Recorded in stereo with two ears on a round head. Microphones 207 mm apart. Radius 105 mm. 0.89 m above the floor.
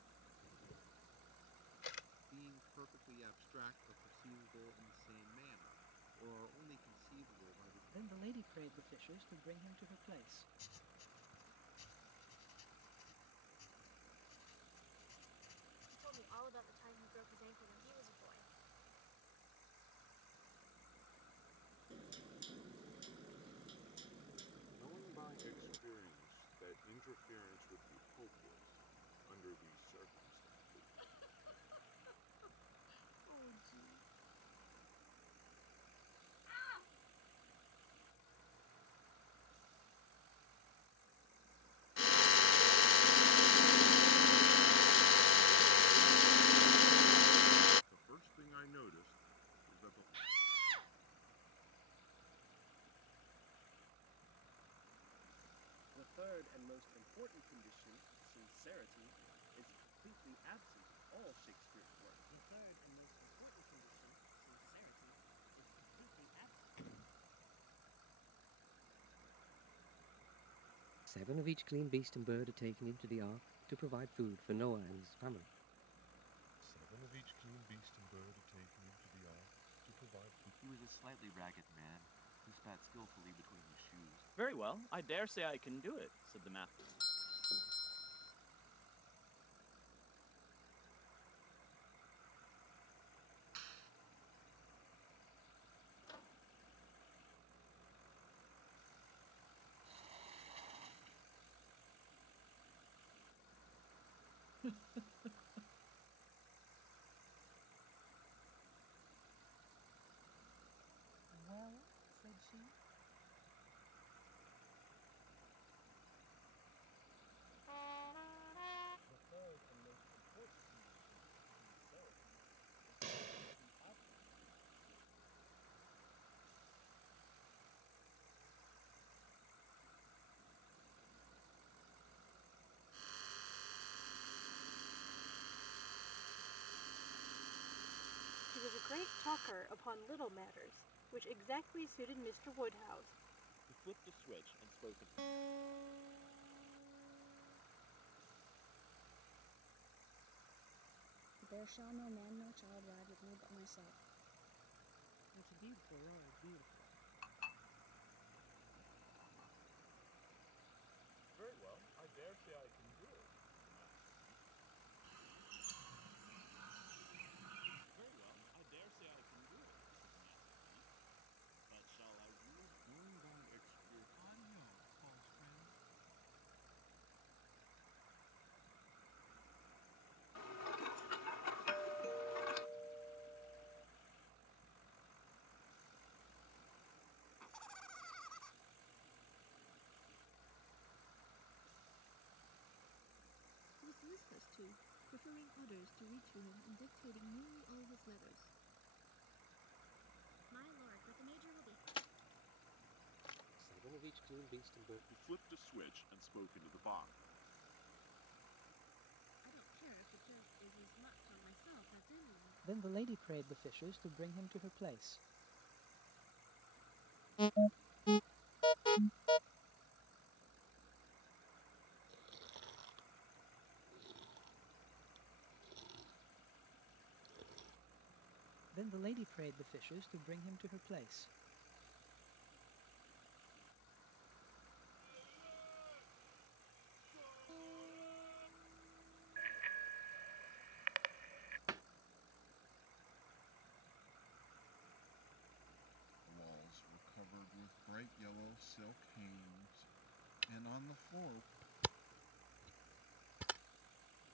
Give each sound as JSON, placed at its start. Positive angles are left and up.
{"t": 0.4, "sound": "a camera shutter", "side_deg": 45}
{"t": 2.3, "sound": "a man speaking", "side_deg": -35}
{"t": 7.9, "sound": "a man speaking", "side_deg": -60}
{"t": 10.6, "sound": "writing", "side_deg": 65}
{"t": 15.9, "sound": "a woman speaking", "side_deg": -60}
{"t": 21.9, "sound": "knocking", "side_deg": -20}
{"t": 24.8, "sound": "a man speaking", "side_deg": 15}
{"t": 31.0, "sound": "a giggle", "side_deg": 70}
{"t": 36.5, "sound": "a shout", "side_deg": 75}
{"t": 42.0, "sound": "a drill", "side_deg": 55}
{"t": 47.9, "sound": "a man speaking", "side_deg": 60}
{"t": 50.1, "sound": "a scream", "side_deg": -25}
{"t": 56.0, "sound": "a man speaking", "side_deg": -45}
{"t": 62.3, "sound": "a man speaking", "side_deg": 90}
{"t": 66.8, "sound": "a door slam", "side_deg": 45}
{"t": 71.1, "sound": "a man speaking", "side_deg": -40}
{"t": 76.6, "sound": "a man speaking", "side_deg": -35}
{"t": 80.6, "sound": "a man speaking", "side_deg": -10}
{"t": 84.4, "sound": "a man speaking", "side_deg": 5}
{"t": 86.8, "sound": "a doorbell", "side_deg": 20}
{"t": 93.5, "sound": "a clap", "side_deg": -60}
{"t": 96.0, "sound": "a microwave", "side_deg": 15}
{"t": 99.8, "sound": "a sliding door", "side_deg": -30}
{"t": 104.6, "sound": "a giggle", "side_deg": -25}
{"t": 111.3, "sound": "a woman speaking", "side_deg": -20}
{"t": 117.7, "sound": "a trumpet", "side_deg": 20}
{"t": 119.1, "sound": "a man speaking", "side_deg": 30}
{"t": 123.0, "sound": "a pop", "side_deg": -35}
{"t": 132.9, "sound": "a drill", "side_deg": -60}
{"t": 138.5, "sound": "a woman speaking", "side_deg": 10}
{"t": 143.7, "sound": "a man speaking", "side_deg": 5}
{"t": 145.2, "sound": "a guitar", "side_deg": -65}
{"t": 151.4, "sound": "a woman speaking", "side_deg": -15}
{"t": 155.3, "sound": "a man speaking", "side_deg": 60}
{"t": 157.2, "sound": "dishes clattering", "side_deg": 80}
{"t": 161.4, "sound": "a man speaking", "side_deg": 5}
{"t": 165.0, "sound": "a bird", "side_deg": -80}
{"t": 168.0, "sound": "a man speaking", "side_deg": -75}
{"t": 172.9, "sound": "a man speaking", "side_deg": -85}
{"t": 174.2, "sound": "a man speaking", "side_deg": 60}
{"t": 180.3, "sound": "dishes clattering", "side_deg": 85}
{"t": 181.7, "sound": "a doorbell", "side_deg": 10}
{"t": 187.4, "sound": "laughter", "side_deg": 5}
{"t": 193.8, "sound": "a woman speaking", "side_deg": 40}
{"t": 200.5, "sound": "a woman speaking", "side_deg": -55}
{"t": 201.9, "sound": "crushing", "side_deg": 20}
{"t": 203.6, "sound": "a man speaking", "side_deg": -20}
{"t": 205.1, "sound": "a man speaking", "side_deg": 65}
{"t": 209.4, "sound": "a woman speaking", "side_deg": 80}
{"t": 212.6, "sound": "a man speaking", "side_deg": -20}
{"t": 217.4, "sound": "an alarm", "side_deg": 20}
{"t": 222.1, "sound": "chewing", "side_deg": -45}
{"t": 228.7, "sound": "a man speaking", "side_deg": -50}
{"t": 235.0, "sound": "singing", "side_deg": -65}
{"t": 237.5, "sound": "a guitar", "side_deg": -30}
{"t": 239.4, "sound": "a bicycle bell", "side_deg": -40}
{"t": 241.7, "sound": "a cupboard door", "side_deg": -15}
{"t": 246.3, "sound": "a man speaking", "side_deg": 45}
{"t": 250.4, "sound": "a camera shutter", "side_deg": -5}